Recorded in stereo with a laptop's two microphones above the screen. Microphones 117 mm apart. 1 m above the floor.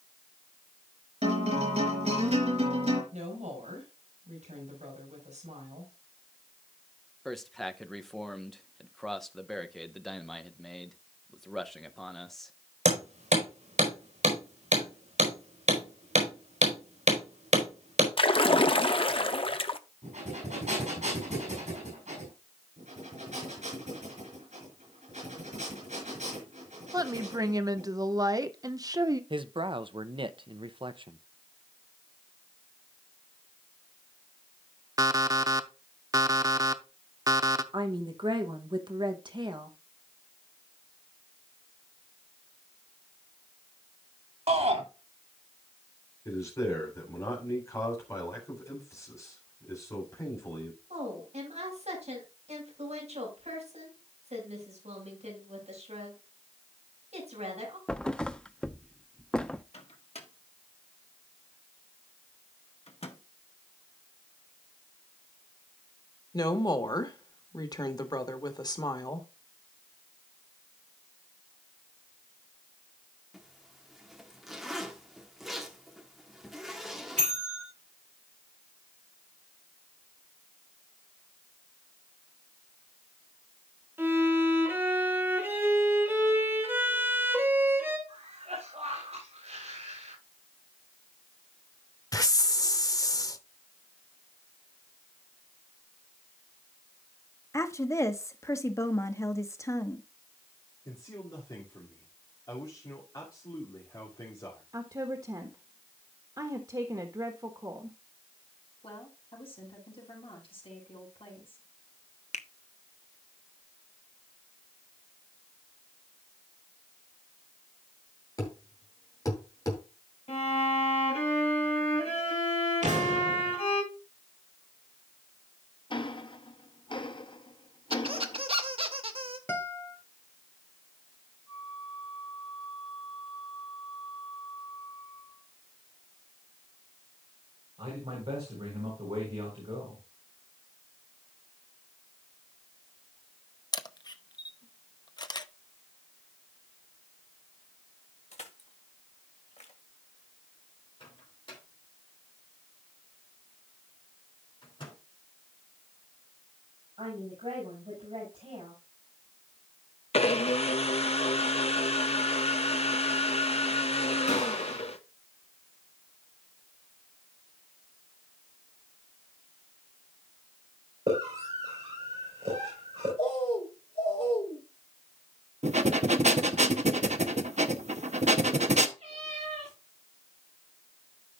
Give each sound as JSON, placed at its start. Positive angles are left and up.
{"t": 1.2, "sound": "a guitar", "side_deg": -65, "distance_m": 4.5}
{"t": 3.1, "sound": "a woman speaking", "side_deg": -85, "distance_m": 5.0}
{"t": 7.2, "sound": "a man speaking", "side_deg": 0, "distance_m": 0.6}
{"t": 12.8, "sound": "hammering", "side_deg": -85, "distance_m": 4.5}
{"t": 18.2, "sound": "a splash", "side_deg": 50, "distance_m": 0.6}
{"t": 20.0, "sound": "breathing", "side_deg": -85, "distance_m": 4.5}
{"t": 22.8, "sound": "breathing", "side_deg": -85, "distance_m": 5.5}
{"t": 26.9, "sound": "a woman speaking", "side_deg": -30, "distance_m": 0.5}
{"t": 29.3, "sound": "a man speaking", "side_deg": -45, "distance_m": 0.7}
{"t": 35.0, "sound": "an alarm clock", "side_deg": -30, "distance_m": 0.6}
{"t": 37.7, "sound": "a woman speaking", "side_deg": -40, "distance_m": 0.9}
{"t": 44.5, "sound": "a shout", "side_deg": -65, "distance_m": 2.5}
{"t": 46.2, "sound": "a man speaking", "side_deg": 25, "distance_m": 3.5}
{"t": 50.9, "sound": "a woman speaking", "side_deg": -70, "distance_m": 5.5}
{"t": 57.9, "sound": "a thud", "side_deg": 10, "distance_m": 0.6}
{"t": 59.7, "sound": "a microwave", "side_deg": 60, "distance_m": 1.5}
{"t": 66.3, "sound": "a woman speaking", "side_deg": 35, "distance_m": 1.5}
{"t": 73.3, "sound": "a zipper", "side_deg": -5, "distance_m": 1.2}
{"t": 77.2, "sound": "a bell", "side_deg": -90, "distance_m": 2.0}
{"t": 84.0, "sound": "a violin", "side_deg": -20, "distance_m": 1.7}
{"t": 88.1, "sound": "a cough", "side_deg": -75, "distance_m": 4.5}
{"t": 92.1, "sound": "a hiss", "side_deg": 30, "distance_m": 0.7}
{"t": 97.5, "sound": "a woman speaking", "side_deg": 25, "distance_m": 1.2}
{"t": 100.8, "sound": "a man speaking", "side_deg": 35, "distance_m": 2.5}
{"t": 104.7, "sound": "a woman speaking", "side_deg": -35, "distance_m": 1.4}
{"t": 108.8, "sound": "a woman speaking", "side_deg": 50, "distance_m": 4.5}
{"t": 112.3, "sound": "a finger snap", "side_deg": 80, "distance_m": 0.6}
{"t": 118.4, "sound": "a thud", "side_deg": 30, "distance_m": 2.0}
{"t": 120.3, "sound": "a violin", "side_deg": 60, "distance_m": 3.0}
{"t": 122.8, "sound": "an explosion", "side_deg": -90, "distance_m": 1.9}
{"t": 125.9, "sound": "ticking", "side_deg": 45, "distance_m": 0.6}
{"t": 127.9, "sound": "a squeak", "side_deg": -55, "distance_m": 0.8}
{"t": 129.5, "sound": "a guitar", "side_deg": 15, "distance_m": 1.0}
{"t": 131.5, "sound": "a flute", "side_deg": 55, "distance_m": 3.0}
{"t": 137.8, "sound": "a man speaking", "side_deg": -55, "distance_m": 4.5}
{"t": 143.7, "sound": "a camera shutter", "side_deg": 35, "distance_m": 0.6}
{"t": 148.3, "sound": "crushing", "side_deg": 65, "distance_m": 2.0}
{"t": 151.0, "sound": "a microwave", "side_deg": 45, "distance_m": 3.0}
{"t": 157.0, "sound": "a woman speaking", "side_deg": -50, "distance_m": 6.0}
{"t": 160.1, "sound": "a blender", "side_deg": 60, "distance_m": 0.7}
{"t": 164.3, "sound": "a gunshot", "side_deg": 75, "distance_m": 3.0}
{"t": 171.1, "sound": "a scream", "side_deg": -60, "distance_m": 4.5}
{"t": 173.2, "sound": "a bird", "side_deg": 55, "distance_m": 3.5}
{"t": 175.6, "sound": "breathing", "side_deg": -75, "distance_m": 0.8}
{"t": 179.0, "sound": "a cat meowing", "side_deg": -70, "distance_m": 6.5}